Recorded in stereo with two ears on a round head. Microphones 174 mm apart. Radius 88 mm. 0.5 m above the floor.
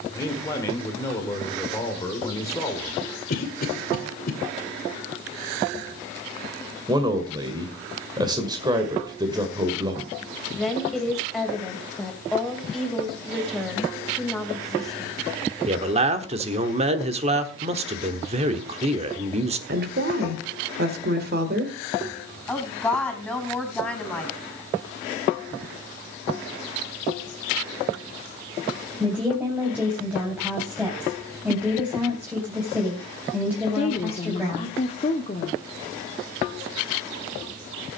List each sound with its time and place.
0.1 s a man speaking: 15° left (ahead or behind), 1.8 m
3.3 s a cough: 45° left (ahead or behind), 1.9 m
6.9 s a man speaking: 20° right (ahead or behind), 1.7 m
10.6 s a woman speaking: centre (ahead or behind), 3 m
15.7 s a man speaking: 35° right (ahead or behind), 1.3 m
19.7 s a woman speaking: 55° right (ahead or behind), 2 m
22.5 s a woman speaking: 5° left (ahead or behind), 4 m
29.0 s a woman speaking: 10° right (ahead or behind), 3 m
33.8 s a woman speaking: 30° left (ahead or behind), 0.8 m